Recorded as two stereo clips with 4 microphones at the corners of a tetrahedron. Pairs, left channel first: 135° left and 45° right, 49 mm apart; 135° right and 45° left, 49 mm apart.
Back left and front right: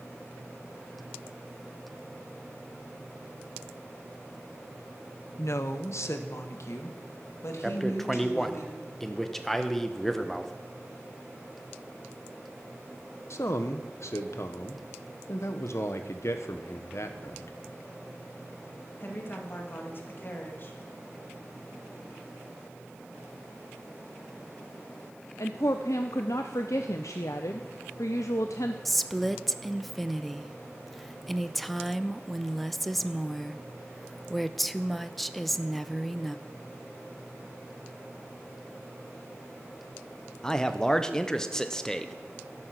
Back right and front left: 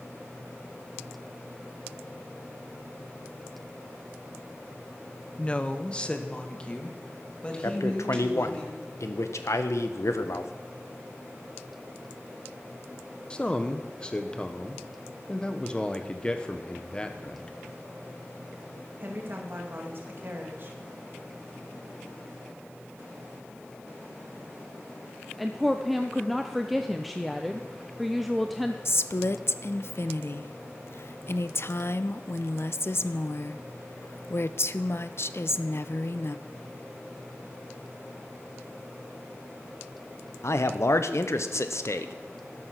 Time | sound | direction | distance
5.4 | a woman speaking | 160° left | 0.8 m
7.6 | a man speaking | 140° right | 1.2 m
13.3 | a man speaking | 155° left | 1.3 m
19.0 | a woman speaking | 90° left | 2.5 m
25.4 | a woman speaking | 135° left | 0.7 m
28.9 | a woman speaking | 135° right | 0.6 m
40.4 | a man speaking | 150° right | 1.0 m